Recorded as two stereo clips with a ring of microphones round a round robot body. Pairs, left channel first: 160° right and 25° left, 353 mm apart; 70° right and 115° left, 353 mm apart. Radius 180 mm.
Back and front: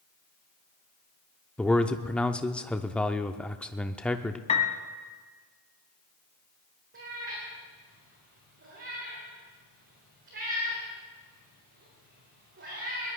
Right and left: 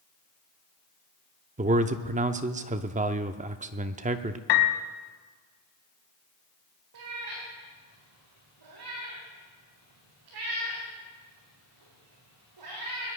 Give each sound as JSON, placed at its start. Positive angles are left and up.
{"t": 1.6, "sound": "a man speaking", "azimuth_deg": 120, "distance_m": 0.7}
{"t": 4.5, "sound": "a piano", "azimuth_deg": -85, "distance_m": 1.4}
{"t": 6.9, "sound": "a cat meowing", "azimuth_deg": 85, "distance_m": 7.0}